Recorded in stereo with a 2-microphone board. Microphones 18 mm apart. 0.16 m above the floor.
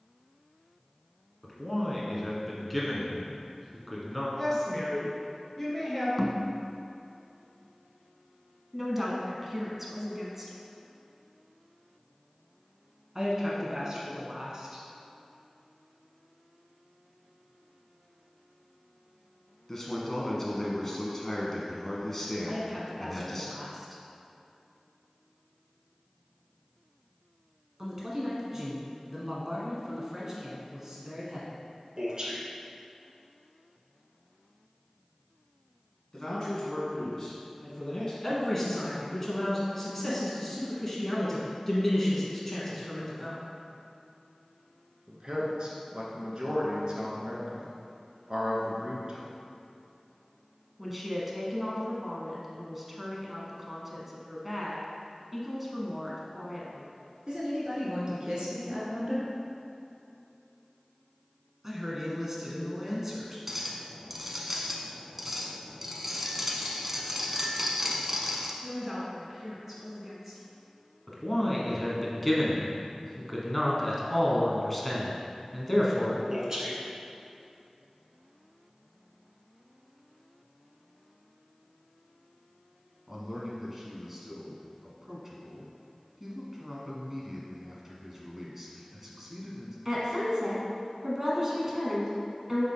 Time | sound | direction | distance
1.4 | a man speaking | centre (ahead or behind) | 1.3 m
4.4 | a woman speaking | 10° left (ahead or behind) | 2.0 m
6.2 | knocking | 20° right (ahead or behind) | 0.7 m
8.7 | a woman speaking | 15° right (ahead or behind) | 1.0 m
13.2 | a woman speaking | 35° right (ahead or behind) | 1.5 m
19.7 | a man speaking | 15° left (ahead or behind) | 1.2 m
22.5 | a woman speaking | centre (ahead or behind) | 1.3 m
27.8 | a man speaking | 25° right (ahead or behind) | 1.3 m
32.0 | a man speaking | 35° right (ahead or behind) | 1.5 m
36.1 | a man speaking | 25° left (ahead or behind) | 1.4 m
38.2 | a man speaking | 15° left (ahead or behind) | 1.6 m
45.1 | a man speaking | 45° right (ahead or behind) | 1.6 m
50.8 | a woman speaking | 10° right (ahead or behind) | 1.1 m
57.3 | a woman speaking | 50° right (ahead or behind) | 2.0 m
61.6 | a man speaking | 20° right (ahead or behind) | 1.3 m
63.5 | a clink | 20° right (ahead or behind) | 0.8 m
68.6 | a woman speaking | 20° right (ahead or behind) | 1.9 m
71.1 | a man speaking | 5° left (ahead or behind) | 1.1 m
76.3 | a man speaking | 30° right (ahead or behind) | 1.7 m
83.1 | a man speaking | 15° right (ahead or behind) | 1.2 m
89.8 | a woman speaking | 20° right (ahead or behind) | 1.5 m